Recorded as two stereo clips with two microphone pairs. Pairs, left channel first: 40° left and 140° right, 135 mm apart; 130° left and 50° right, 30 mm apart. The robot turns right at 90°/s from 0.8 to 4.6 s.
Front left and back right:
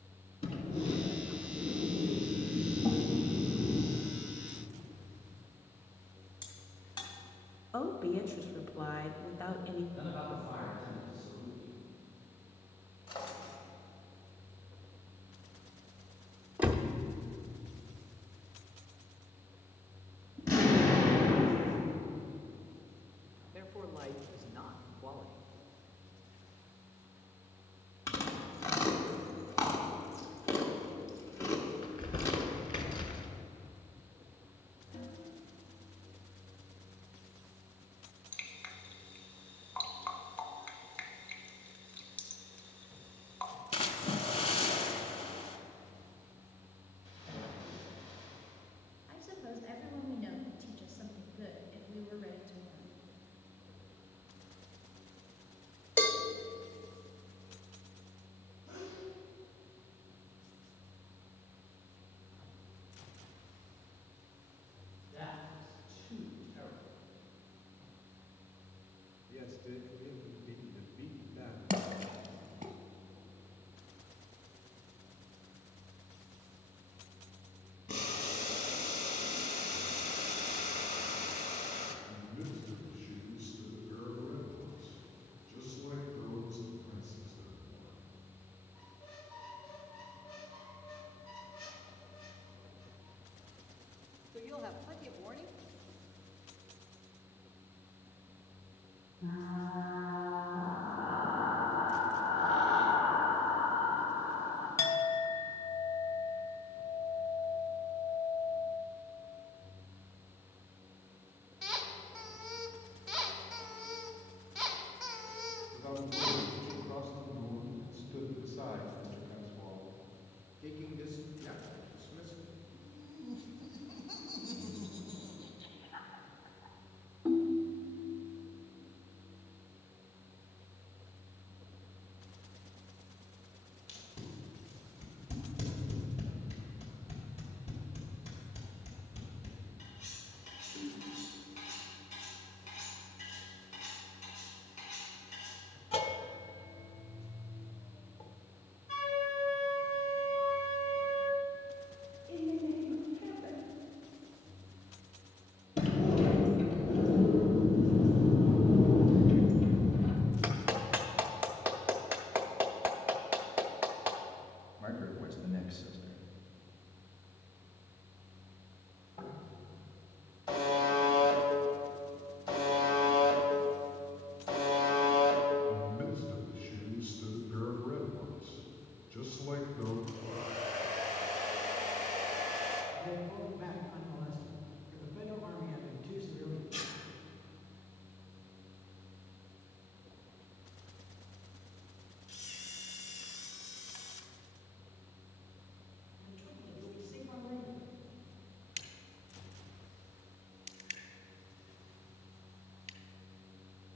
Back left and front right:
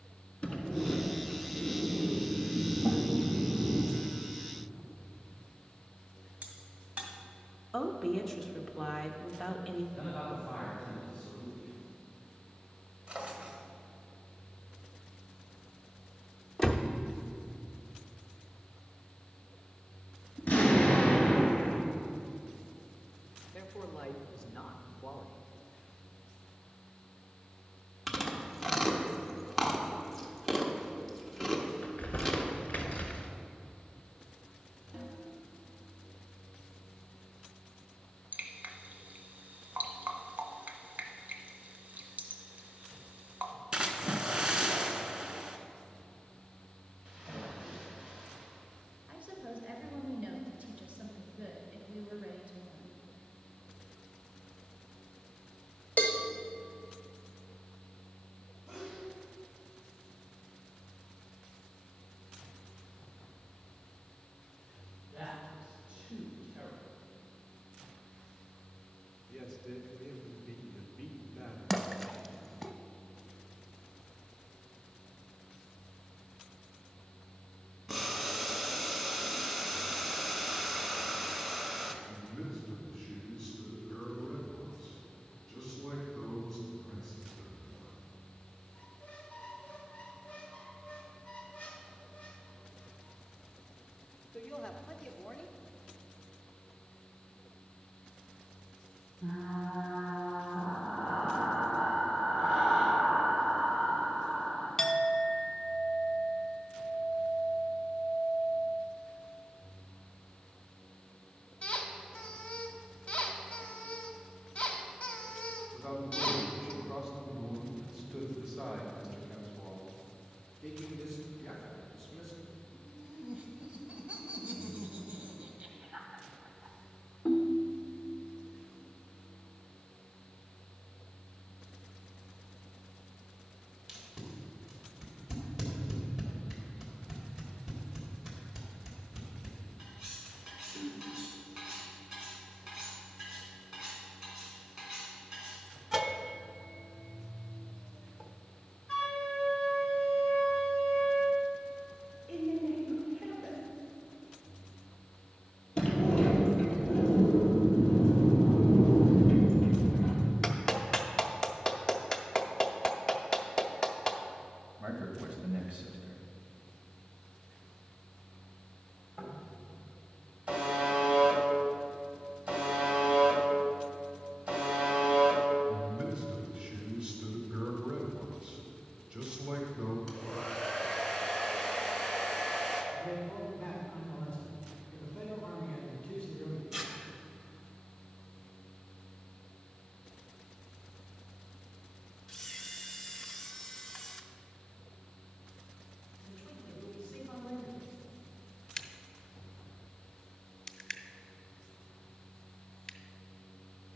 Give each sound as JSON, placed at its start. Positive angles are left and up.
{"t": 0.4, "sound": "a sliding door", "azimuth_deg": 80, "distance_m": 1.4}
{"t": 2.9, "sound": "a guitar", "azimuth_deg": -70, "distance_m": 2.0}
{"t": 6.4, "sound": "a crack", "azimuth_deg": -10, "distance_m": 1.3}
{"t": 7.7, "sound": "a woman speaking", "azimuth_deg": 40, "distance_m": 0.7}
{"t": 9.9, "sound": "a man speaking", "azimuth_deg": 75, "distance_m": 2.0}
{"t": 13.1, "sound": "a drawer", "azimuth_deg": -5, "distance_m": 1.3}
{"t": 16.6, "sound": "a door slam", "azimuth_deg": 165, "distance_m": 0.8}
{"t": 20.4, "sound": "an explosion", "azimuth_deg": 100, "distance_m": 2.0}
{"t": 23.5, "sound": "a man speaking", "azimuth_deg": 145, "distance_m": 0.8}
{"t": 28.1, "sound": "chewing", "azimuth_deg": 45, "distance_m": 1.0}
{"t": 31.8, "sound": "crumpling", "azimuth_deg": 95, "distance_m": 1.1}
{"t": 34.9, "sound": "a snare drum", "azimuth_deg": 10, "distance_m": 1.3}
{"t": 38.3, "sound": "dripping", "azimuth_deg": -35, "distance_m": 0.9}
{"t": 43.7, "sound": "a splash", "azimuth_deg": 5, "distance_m": 0.8}
{"t": 47.0, "sound": "a splash", "azimuth_deg": 5, "distance_m": 2.5}
{"t": 49.1, "sound": "a woman speaking", "azimuth_deg": -30, "distance_m": 1.7}
{"t": 56.0, "sound": "a cowbell", "azimuth_deg": 115, "distance_m": 0.9}
{"t": 58.7, "sound": "a sneeze", "azimuth_deg": 30, "distance_m": 3.5}
{"t": 65.1, "sound": "a woman speaking", "azimuth_deg": -25, "distance_m": 2.0}
{"t": 69.3, "sound": "a man speaking", "azimuth_deg": 45, "distance_m": 1.1}
{"t": 71.7, "sound": "a splash", "azimuth_deg": -150, "distance_m": 0.8}
{"t": 77.9, "sound": "boiling", "azimuth_deg": 35, "distance_m": 0.9}
{"t": 82.0, "sound": "a man speaking", "azimuth_deg": 50, "distance_m": 3.5}
{"t": 88.8, "sound": "a squeak", "azimuth_deg": 90, "distance_m": 1.5}
{"t": 94.3, "sound": "a woman speaking", "azimuth_deg": 130, "distance_m": 0.8}
{"t": 99.2, "sound": "frying", "azimuth_deg": 5, "distance_m": 3.0}
{"t": 104.8, "sound": "a clink", "azimuth_deg": 55, "distance_m": 0.6}
{"t": 111.6, "sound": "a squeak", "azimuth_deg": 130, "distance_m": 1.1}
{"t": 115.7, "sound": "a man speaking", "azimuth_deg": 30, "distance_m": 2.0}
{"t": 120.6, "sound": "a man speaking", "azimuth_deg": 45, "distance_m": 3.5}
{"t": 122.7, "sound": "laughter", "azimuth_deg": -15, "distance_m": 2.0}
{"t": 127.2, "sound": "a ringtone", "azimuth_deg": 150, "distance_m": 0.6}
{"t": 133.9, "sound": "tape being pulled", "azimuth_deg": 20, "distance_m": 1.8}
{"t": 139.8, "sound": "cutlery clinking", "azimuth_deg": 20, "distance_m": 3.0}
{"t": 145.9, "sound": "a bell", "azimuth_deg": 20, "distance_m": 0.6}
{"t": 148.9, "sound": "a flute", "azimuth_deg": 60, "distance_m": 1.9}
{"t": 152.3, "sound": "a woman speaking", "azimuth_deg": 15, "distance_m": 1.7}
{"t": 155.8, "sound": "a sliding door", "azimuth_deg": 65, "distance_m": 2.0}
{"t": 160.4, "sound": "a clap", "azimuth_deg": 160, "distance_m": 0.6}
{"t": 164.8, "sound": "a man speaking", "azimuth_deg": -10, "distance_m": 1.9}
{"t": 169.2, "sound": "knocking", "azimuth_deg": 15, "distance_m": 2.0}
{"t": 170.5, "sound": "a buzzer", "azimuth_deg": -10, "distance_m": 2.0}
{"t": 175.7, "sound": "a man speaking", "azimuth_deg": -25, "distance_m": 1.2}
{"t": 180.1, "sound": "a hair dryer", "azimuth_deg": 55, "distance_m": 1.8}
{"t": 182.9, "sound": "a man speaking", "azimuth_deg": 120, "distance_m": 1.4}
{"t": 186.7, "sound": "tearing paper", "azimuth_deg": 20, "distance_m": 1.2}
{"t": 192.3, "sound": "a camera shutter", "azimuth_deg": 50, "distance_m": 0.7}
{"t": 196.2, "sound": "a man speaking", "azimuth_deg": 70, "distance_m": 3.0}
{"t": 198.8, "sound": "a crack", "azimuth_deg": -170, "distance_m": 0.5}